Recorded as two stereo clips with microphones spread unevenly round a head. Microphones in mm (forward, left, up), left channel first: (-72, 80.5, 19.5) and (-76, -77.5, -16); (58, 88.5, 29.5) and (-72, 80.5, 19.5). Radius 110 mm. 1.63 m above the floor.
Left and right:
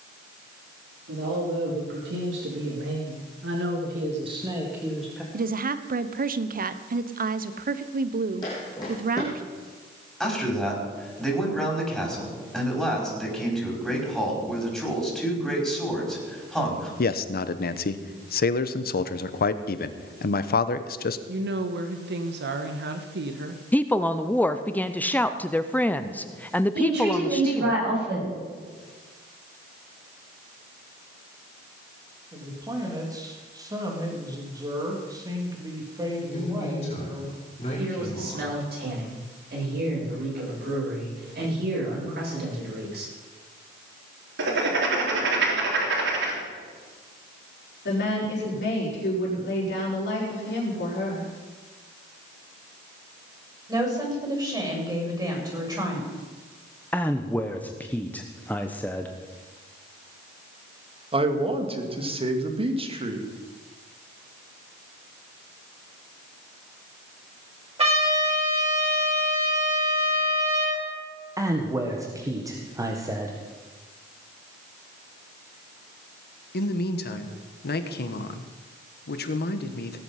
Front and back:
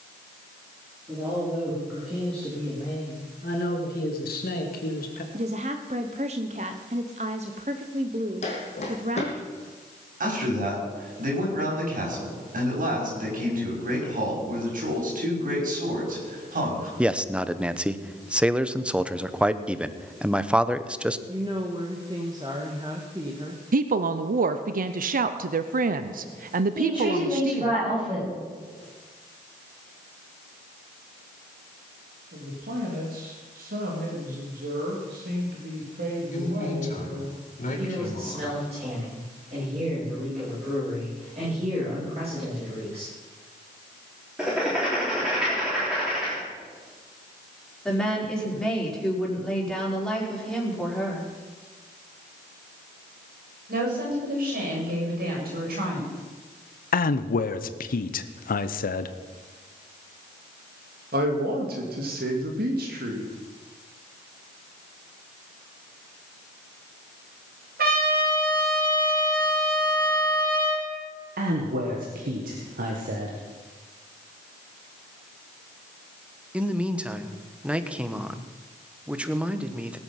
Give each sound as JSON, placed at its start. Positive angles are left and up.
{"t": 1.1, "sound": "a man speaking", "azimuth_deg": -100, "distance_m": 3.5}
{"t": 5.3, "sound": "a woman speaking", "azimuth_deg": -120, "distance_m": 1.0}
{"t": 8.4, "sound": "footsteps", "azimuth_deg": 25, "distance_m": 3.5}
{"t": 10.2, "sound": "a man speaking", "azimuth_deg": 175, "distance_m": 5.5}
{"t": 17.0, "sound": "a man speaking", "azimuth_deg": 100, "distance_m": 0.9}
{"t": 21.3, "sound": "a woman speaking", "azimuth_deg": -100, "distance_m": 1.3}
{"t": 23.7, "sound": "a woman speaking", "azimuth_deg": 170, "distance_m": 0.7}
{"t": 26.8, "sound": "a woman speaking", "azimuth_deg": -105, "distance_m": 8.5}
{"t": 32.3, "sound": "a man speaking", "azimuth_deg": -160, "distance_m": 3.5}
{"t": 36.3, "sound": "a man speaking", "azimuth_deg": 25, "distance_m": 4.5}
{"t": 37.8, "sound": "a man speaking", "azimuth_deg": -115, "distance_m": 8.0}
{"t": 44.4, "sound": "writing", "azimuth_deg": -90, "distance_m": 3.0}
{"t": 47.9, "sound": "a woman speaking", "azimuth_deg": 90, "distance_m": 5.0}
{"t": 53.7, "sound": "a woman speaking", "azimuth_deg": -160, "distance_m": 7.5}
{"t": 56.9, "sound": "a man speaking", "azimuth_deg": 5, "distance_m": 0.7}
{"t": 61.1, "sound": "a man speaking", "azimuth_deg": -150, "distance_m": 2.5}
{"t": 67.8, "sound": "a trumpet", "azimuth_deg": -145, "distance_m": 8.0}
{"t": 71.4, "sound": "a man speaking", "azimuth_deg": -160, "distance_m": 1.7}
{"t": 76.5, "sound": "a man speaking", "azimuth_deg": 100, "distance_m": 1.3}